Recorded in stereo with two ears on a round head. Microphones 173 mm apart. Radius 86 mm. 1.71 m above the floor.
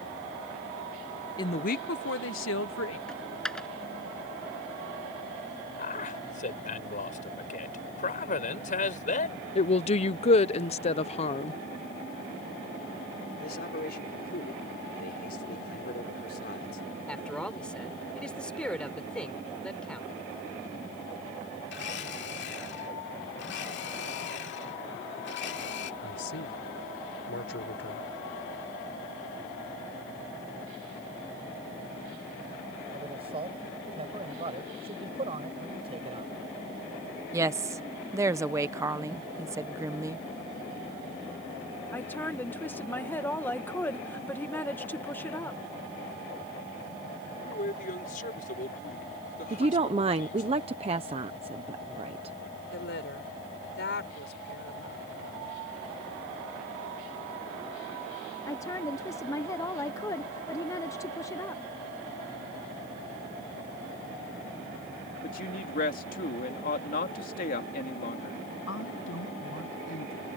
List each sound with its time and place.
1.4 s a woman speaking: 20° left (ahead or behind); by 3.0 s 80° left
3.1 s a dropped coin: 5° left (ahead or behind)
5.8 s a man speaking: 40° left (ahead or behind)
9.6 s a woman speaking: 35° left (ahead or behind)
13.4 s a man speaking: 50° left (ahead or behind)
17.1 s a man speaking: 5° left (ahead or behind)
21.7 s a blender: 65° left (ahead or behind)
26.0 s a man speaking: 65° left (ahead or behind)
32.9 s a man speaking: 30° right (ahead or behind)
37.3 s a woman speaking: 15° right (ahead or behind)
41.9 s a woman speaking: 10° left (ahead or behind)
47.4 s a man speaking: 45° left (ahead or behind)
49.5 s a woman speaking: 30° right (ahead or behind)
52.7 s a woman speaking: 60° left (ahead or behind)
58.5 s a woman speaking: 15° left (ahead or behind)
65.2 s a woman speaking: 45° left (ahead or behind)
68.7 s a woman speaking: 75° left (ahead or behind)